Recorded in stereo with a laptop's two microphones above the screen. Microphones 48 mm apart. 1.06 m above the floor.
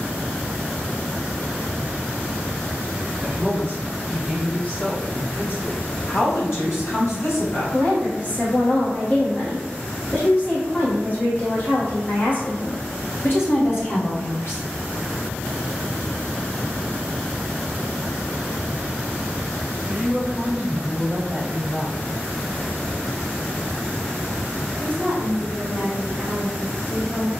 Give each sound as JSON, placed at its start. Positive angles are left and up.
{"t": 3.2, "sound": "a man speaking", "side_deg": -40, "distance_m": 0.9}
{"t": 6.1, "sound": "a woman speaking", "side_deg": 75, "distance_m": 1.8}
{"t": 7.7, "sound": "a woman speaking", "side_deg": 35, "distance_m": 0.9}
{"t": 13.2, "sound": "a woman speaking", "side_deg": 55, "distance_m": 1.1}
{"t": 19.9, "sound": "a woman speaking", "side_deg": -25, "distance_m": 1.5}
{"t": 24.8, "sound": "a woman speaking", "side_deg": -30, "distance_m": 1.1}